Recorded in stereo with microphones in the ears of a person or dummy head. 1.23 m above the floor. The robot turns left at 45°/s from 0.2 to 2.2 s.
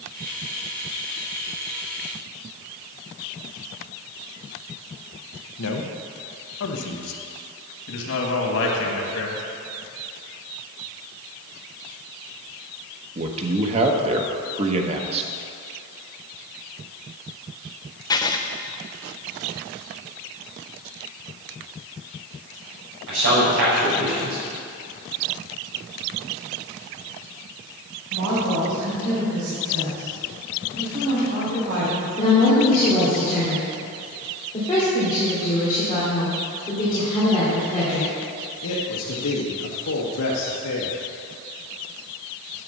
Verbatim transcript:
No, I refuse. It is not at all likely, my friend. What do you have there? Brian asked. I shall capture visions. Marvel's continued this success. Now one thing she was determined. The first thing she would do when she got home would be to have it out with Frederick. It was to be a full dress affair.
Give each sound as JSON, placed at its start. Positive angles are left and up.
{"t": 5.6, "sound": "a man speaking", "side_deg": 70, "distance_m": 1.1}
{"t": 7.9, "sound": "a man speaking", "side_deg": 70, "distance_m": 1.9}
{"t": 13.2, "sound": "a man speaking", "side_deg": -35, "distance_m": 1.2}
{"t": 18.1, "sound": "writing", "side_deg": 20, "distance_m": 0.6}
{"t": 23.1, "sound": "a man speaking", "side_deg": -65, "distance_m": 4.5}
{"t": 28.1, "sound": "a woman speaking", "side_deg": -90, "distance_m": 4.0}
{"t": 32.2, "sound": "a woman speaking", "side_deg": 25, "distance_m": 3.0}
{"t": 38.6, "sound": "a man speaking", "side_deg": 85, "distance_m": 1.3}